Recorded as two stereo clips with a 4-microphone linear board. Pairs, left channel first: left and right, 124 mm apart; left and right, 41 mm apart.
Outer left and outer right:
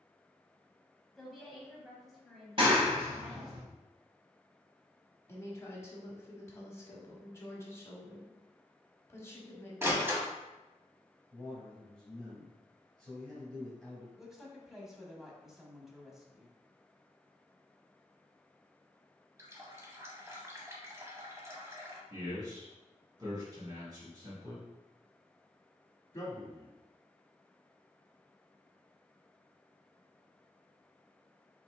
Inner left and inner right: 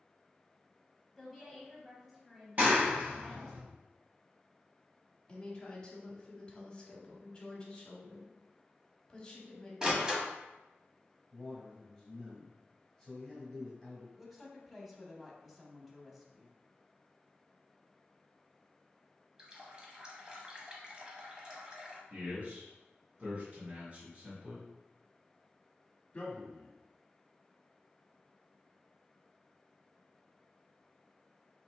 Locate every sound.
1.2 s a woman speaking: centre (ahead or behind), 1.3 m
2.6 s a clap: 45° right (ahead or behind), 1.5 m
5.3 s a woman speaking: 20° left (ahead or behind), 1.0 m
9.8 s a door slam: 20° right (ahead or behind), 1.0 m
11.3 s a man speaking: 5° left (ahead or behind), 1.3 m
14.2 s a woman speaking: 5° right (ahead or behind), 1.0 m
19.4 s a running tap: 20° right (ahead or behind), 0.9 m
22.1 s a man speaking: 30° right (ahead or behind), 1.9 m
26.1 s a man speaking: 25° left (ahead or behind), 1.3 m